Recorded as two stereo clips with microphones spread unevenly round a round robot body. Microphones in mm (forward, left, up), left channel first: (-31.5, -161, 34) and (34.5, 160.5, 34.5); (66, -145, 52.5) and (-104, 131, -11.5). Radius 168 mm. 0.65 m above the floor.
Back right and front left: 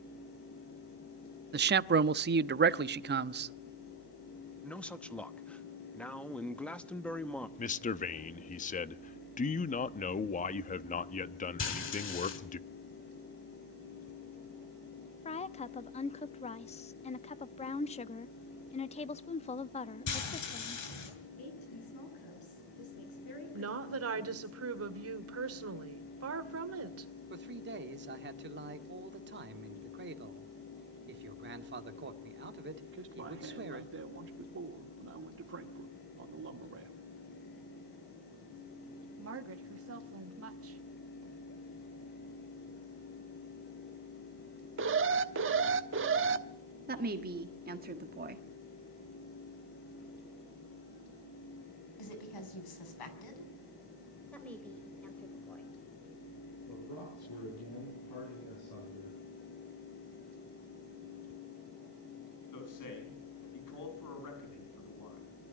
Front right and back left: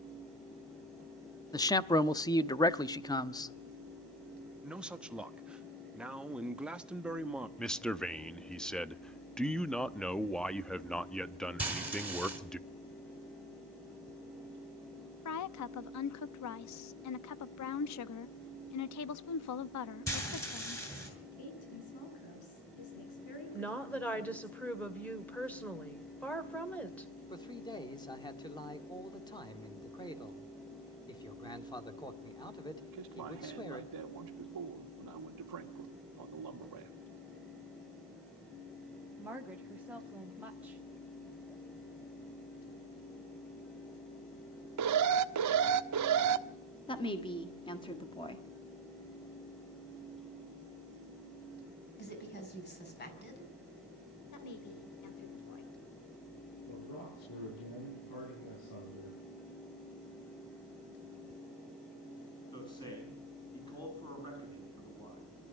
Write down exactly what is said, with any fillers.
The chaperone will see you directly she comes. No such luck. Now, in Glastonbury Market... Mister Vane, he said, do you not know why you have not yet done anything worth doing? Fry a cup of uncooked rice, and a cup of brown sugar, and a tablespoonful of butter, or cooking. Eat in small cups. This makes very... Not that I disapprove of you personally. Far from it. For three days I had to lie all the time in the cradle. If your grandfather caught me out of it, he would swear it. There once before, when I went to Frankfurt on the lumber raft. Margaret herself learned much. That may be, answered the boy. Is it because you've suspected? That may be, answered the boy. The rocks were again parting asunder. So saying, he called for a reckoning for the water.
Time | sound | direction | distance
1.5 | a man speaking | 25° left | 0.7 m
4.6 | a man speaking | 175° left | 1.0 m
7.6 | a man speaking | 160° right | 0.8 m
11.6 | frying | 155° right | 4 m
15.2 | a woman speaking | 40° right | 0.7 m
20.1 | frying | 140° right | 7.5 m
21.4 | a woman speaking | 80° right | 8.5 m
23.5 | a woman speaking | 30° left | 2 m
27.3 | a man speaking | 25° left | 1.9 m
32.8 | a man speaking | 125° left | 2 m
39.2 | a woman speaking | 45° left | 1.4 m
44.8 | an alarm | 130° left | 1.2 m
46.9 | a woman speaking | 25° left | 1.5 m
52.0 | a woman speaking | 120° right | 6.5 m
54.3 | a woman speaking | 15° right | 2.5 m
56.7 | a man speaking | 80° right | 8 m
62.5 | a man speaking | 135° right | 5.5 m